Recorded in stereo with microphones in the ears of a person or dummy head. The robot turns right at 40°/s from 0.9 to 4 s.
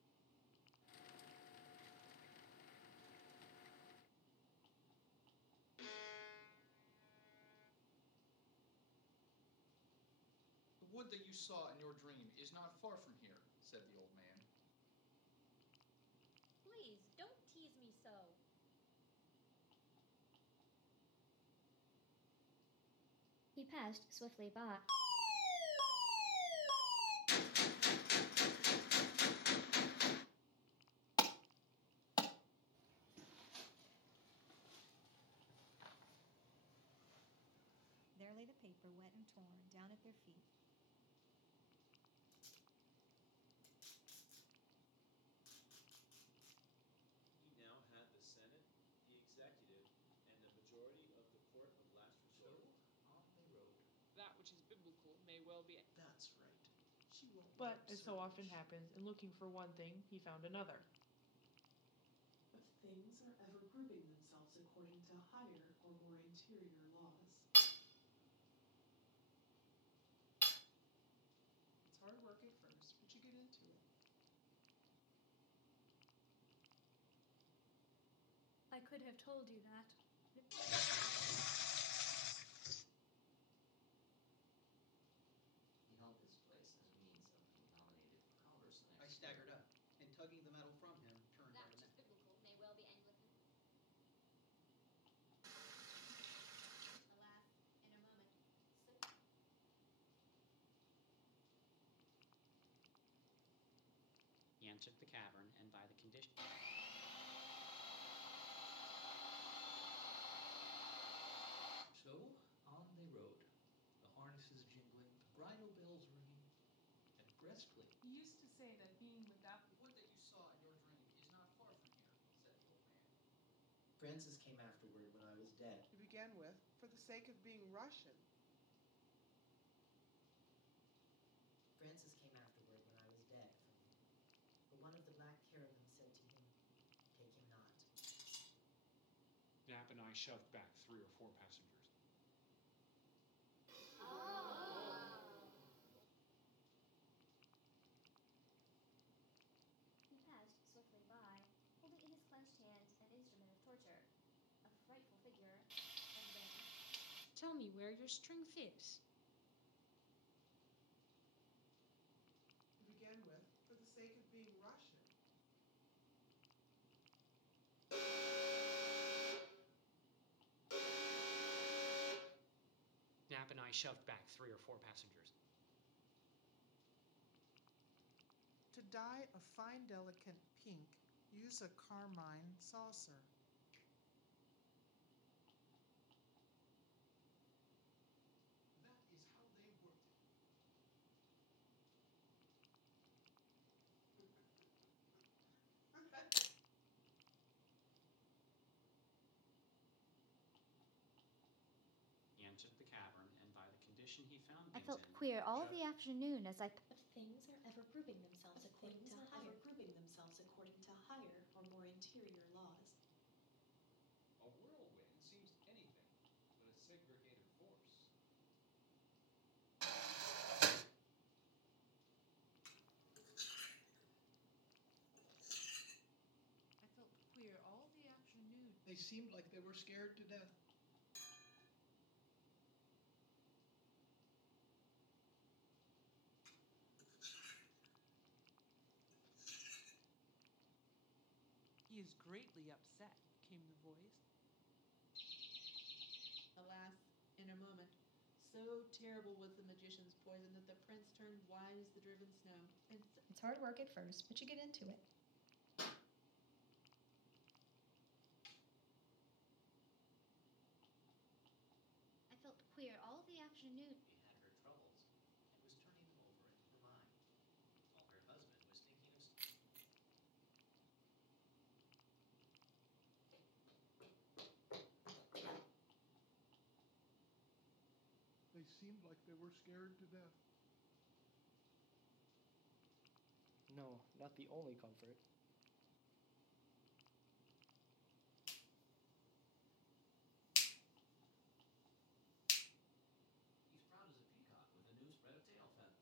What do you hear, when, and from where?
5.8 s a violin: 65° left (ahead or behind), 0.7 m
10.8 s a man speaking: 65° left (ahead or behind), 1.9 m
16.6 s a woman speaking: 10° left (ahead or behind), 1.0 m
23.6 s a woman speaking: centre (ahead or behind), 0.8 m
24.9 s a fire alarm: 30° left (ahead or behind), 1.4 m
27.3 s a gunshot: 50° left (ahead or behind), 0.5 m
31.2 s an alarm: 20° left (ahead or behind), 1.2 m
32.7 s footsteps: 20° right (ahead or behind), 1.8 m; by 38.0 s 55° left (ahead or behind), 4 m
38.1 s a woman speaking: 30° right (ahead or behind), 0.8 m
42.3 s tape being pulled: 75° left (ahead or behind), 4.5 m
47.4 s a man speaking: 60° left (ahead or behind), 4 m
52.3 s a man speaking: 85° left, 7.5 m
54.1 s a woman speaking: 35° right (ahead or behind), 1.1 m
55.9 s a woman speaking: 75° left (ahead or behind), 2.5 m
57.6 s a woman speaking: 25° left (ahead or behind), 1.4 m
62.5 s a woman speaking: 80° left, 4.5 m
67.5 s hammering: 10° left (ahead or behind), 3.5 m
71.8 s a woman speaking: 75° left (ahead or behind), 2.5 m
78.7 s a woman speaking: 45° left (ahead or behind), 1.1 m
80.5 s a toilet flushing: 60° left (ahead or behind), 0.6 m
85.9 s a man speaking: 80° left, 4.5 m
89.0 s a man speaking: 55° left (ahead or behind), 2.5 m
91.5 s a woman speaking: 75° left (ahead or behind), 3.5 m
95.4 s a running tap: 15° right (ahead or behind), 0.8 m
97.1 s a woman speaking: 75° left (ahead or behind), 8 m
99.0 s crushing: 80° left, 1.3 m
104.6 s a man speaking: 45° left (ahead or behind), 1.3 m
106.4 s a blender: 30° left (ahead or behind), 1.8 m
111.9 s a man speaking: 70° left (ahead or behind), 3 m
118.0 s a woman speaking: 20° left (ahead or behind), 1.8 m
119.7 s a man speaking: 90° left, 7 m
124.0 s a man speaking: 85° left, 8 m
125.9 s a woman speaking: 15° right (ahead or behind), 1.1 m
131.8 s a man speaking: 70° left (ahead or behind), 4.5 m
138.0 s a clink: 85° left, 8.5 m
139.7 s a man speaking: 35° left (ahead or behind), 1.7 m
143.7 s a gasp: 20° right (ahead or behind), 1.6 m
150.1 s a woman speaking: 35° left (ahead or behind), 1.7 m
155.7 s frying: centre (ahead or behind), 1.2 m
157.4 s a woman speaking: 65° left (ahead or behind), 1.0 m
162.8 s a woman speaking: 75° left (ahead or behind), 5 m
167.9 s an alarm: 80° left, 4.5 m
173.3 s a man speaking: 60° right (ahead or behind), 1.0 m
178.7 s a woman speaking: 55° left (ahead or behind), 0.8 m
183.7 s a finger snap: 70° left (ahead or behind), 3 m
188.8 s a man speaking: 75° left (ahead or behind), 5 m
194.2 s laughter: 80° left, 5.5 m
196.3 s a camera shutter: 25° left (ahead or behind), 0.7 m
202.4 s a man speaking: 70° left (ahead or behind), 2.5 m
204.7 s a woman speaking: 20° right (ahead or behind), 0.5 m
206.9 s a woman speaking: 40° left (ahead or behind), 3 m
208.6 s a woman speaking: 80° left, 4 m
214.4 s a man speaking: 40° left (ahead or behind), 3 m
219.8 s a sliding door: 85° right, 1.1 m
222.7 s cutlery clinking: 75° left (ahead or behind), 2.5 m
226.8 s a woman speaking: 50° left (ahead or behind), 1.5 m
228.8 s a man speaking: 50° left (ahead or behind), 2.5 m
231.2 s a bell: 15° left (ahead or behind), 1.4 m
236.4 s cutlery clinking: 85° left, 7.5 m
241.9 s a woman speaking: 5° left (ahead or behind), 0.8 m
245.2 s laughter: 80° left, 3 m
246.6 s a woman speaking: 40° left (ahead or behind), 1.7 m
253.3 s a woman speaking: 50° right (ahead or behind), 1.2 m
255.8 s a pop: 80° left, 8.5 m
258.4 s a snare drum: 55° left (ahead or behind), 2.5 m
262.3 s a woman speaking: 5° left (ahead or behind), 1.7 m
264.1 s a man speaking: 85° left, 8.5 m
269.4 s keys jangling: 10° right (ahead or behind), 0.7 m
273.3 s running footsteps: 75° left (ahead or behind), 5.5 m; by 275.7 s 65° left (ahead or behind), 5.5 m
278.5 s a man speaking: 15° left (ahead or behind), 0.8 m
283.7 s a man speaking: 10° right (ahead or behind), 1.0 m
288.5 s a clap: 75° left (ahead or behind), 1.9 m
293.7 s a man speaking: 65° left (ahead or behind), 4 m